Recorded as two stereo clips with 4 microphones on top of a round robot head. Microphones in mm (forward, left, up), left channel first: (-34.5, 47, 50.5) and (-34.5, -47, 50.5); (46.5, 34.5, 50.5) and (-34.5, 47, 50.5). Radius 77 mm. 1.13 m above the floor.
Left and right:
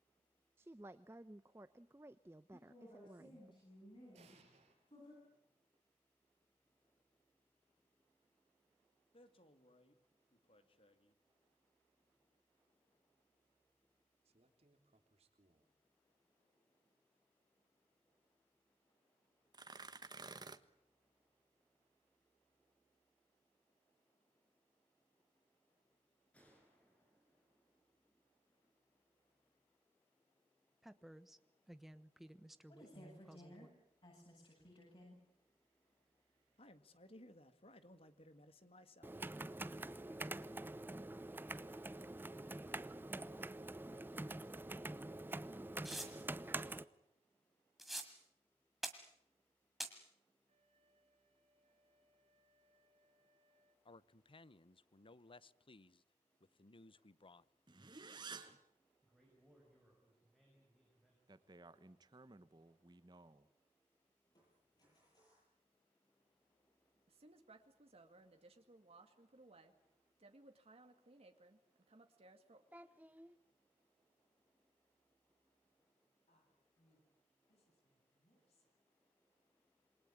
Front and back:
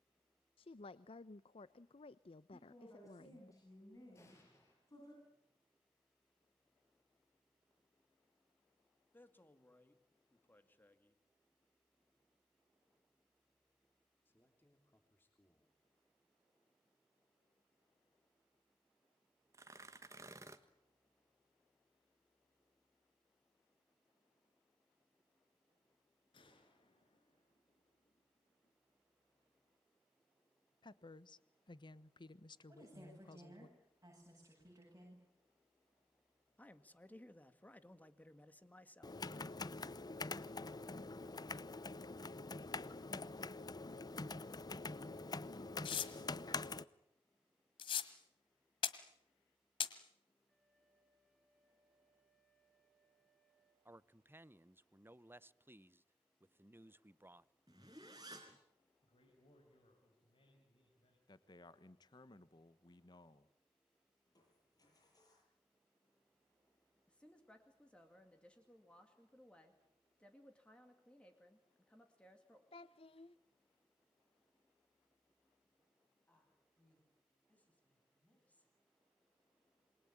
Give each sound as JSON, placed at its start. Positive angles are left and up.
{"t": 0.6, "sound": "a woman speaking", "azimuth_deg": -20, "distance_m": 0.5}
{"t": 2.5, "sound": "a woman speaking", "azimuth_deg": 40, "distance_m": 9.0}
{"t": 4.1, "sound": "an explosion", "azimuth_deg": -75, "distance_m": 5.5}
{"t": 9.1, "sound": "a man speaking", "azimuth_deg": 55, "distance_m": 2.5}
{"t": 14.2, "sound": "a man speaking", "azimuth_deg": -80, "distance_m": 3.5}
{"t": 19.5, "sound": "tearing paper", "azimuth_deg": -130, "distance_m": 1.4}
{"t": 26.3, "sound": "a gunshot", "azimuth_deg": 10, "distance_m": 4.5}
{"t": 30.8, "sound": "a woman speaking", "azimuth_deg": -5, "distance_m": 1.2}
{"t": 32.7, "sound": "a woman speaking", "azimuth_deg": 120, "distance_m": 9.0}
{"t": 36.6, "sound": "a man speaking", "azimuth_deg": 65, "distance_m": 1.8}
{"t": 39.0, "sound": "typing on a keyboard", "azimuth_deg": -25, "distance_m": 0.8}
{"t": 45.9, "sound": "tearing paper", "azimuth_deg": 0, "distance_m": 1.6}
{"t": 50.5, "sound": "a flute", "azimuth_deg": -95, "distance_m": 6.5}
{"t": 53.9, "sound": "a man speaking", "azimuth_deg": 110, "distance_m": 0.9}
{"t": 57.7, "sound": "a zipper", "azimuth_deg": -130, "distance_m": 2.5}
{"t": 59.0, "sound": "a man speaking", "azimuth_deg": 0, "distance_m": 6.5}
{"t": 61.3, "sound": "a man speaking", "azimuth_deg": -45, "distance_m": 1.1}
{"t": 64.3, "sound": "crushing", "azimuth_deg": 35, "distance_m": 10.0}
{"t": 67.1, "sound": "a woman speaking", "azimuth_deg": -90, "distance_m": 2.0}
{"t": 72.7, "sound": "a child speaking", "azimuth_deg": -10, "distance_m": 1.3}
{"t": 76.3, "sound": "a woman speaking", "azimuth_deg": 65, "distance_m": 8.5}